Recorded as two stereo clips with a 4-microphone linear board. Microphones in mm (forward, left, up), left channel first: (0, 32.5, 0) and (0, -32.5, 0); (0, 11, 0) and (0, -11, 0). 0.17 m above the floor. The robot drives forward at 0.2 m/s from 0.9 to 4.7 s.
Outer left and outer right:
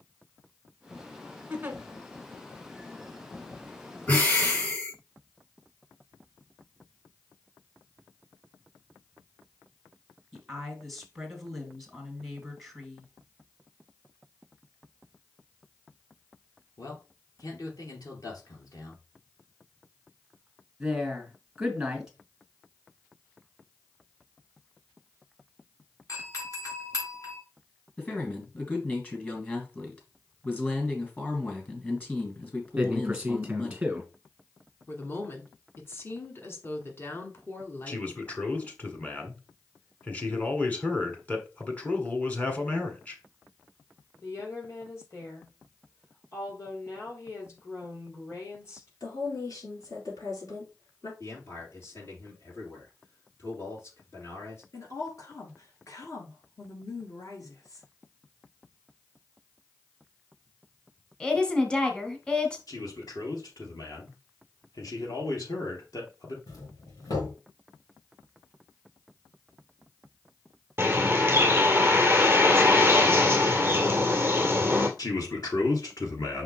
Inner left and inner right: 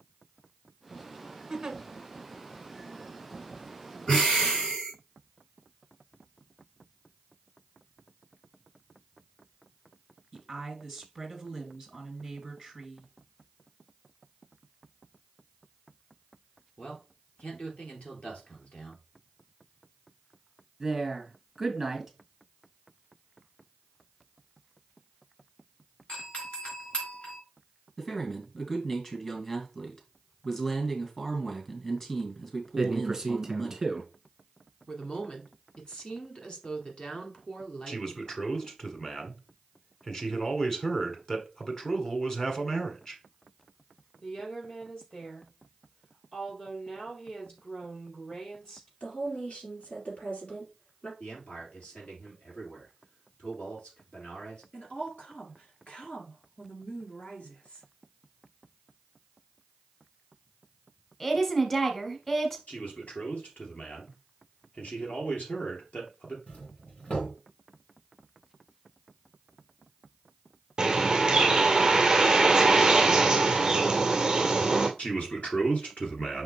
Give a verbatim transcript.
He eyed the spread of limbs on a neighbor tree. Well, can't do a thing until dusk comes down. There. Good night. The ferryman, a good-natured young athlete, was landing a farm wagon and team as we pulled Bid in proceed to two. For the moment, it seemed as though the downpour light... She was betrothed to the man, and she had always heard that a betrothal was half a marriage. The younger man is there, although now he has grown gray and... St- the whole nation, said the president. The Empire is sending him everywhere. Tobolsk, Benares... And all come, come when the moon rises. It isn't a dagger, it... She was betrothed to the man, and she had always heard that a bit... She was betrothed to the man.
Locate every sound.
1.5 s a giggle: 25° right (ahead or behind), 1.1 m
4.1 s breathing: 30° left (ahead or behind), 3 m
10.3 s a woman speaking: centre (ahead or behind), 3 m
16.8 s a man speaking: 60° left (ahead or behind), 3 m
20.8 s a woman speaking: 5° right (ahead or behind), 2 m
26.1 s a doorbell: 55° left (ahead or behind), 4 m
28.0 s a man speaking: 20° left (ahead or behind), 2.5 m
32.8 s a man speaking: 15° right (ahead or behind), 1.9 m
34.9 s a woman speaking: 35° left (ahead or behind), 1.7 m
37.9 s a man speaking: 20° left (ahead or behind), 1.8 m
44.2 s a woman speaking: 45° left (ahead or behind), 3.5 m
49.0 s a woman speaking: 60° left (ahead or behind), 4 m
51.2 s a man speaking: 50° left (ahead or behind), 4 m
54.7 s a woman speaking: 55° left (ahead or behind), 2.5 m
61.2 s a woman speaking: 10° left (ahead or behind), 1.2 m
62.7 s a man speaking: 70° left (ahead or behind), 3 m
66.5 s a doorbell: 65° left (ahead or behind), 5.5 m
70.8 s a bird: 30° right (ahead or behind), 2 m
75.0 s a man speaking: 60° left (ahead or behind), 2 m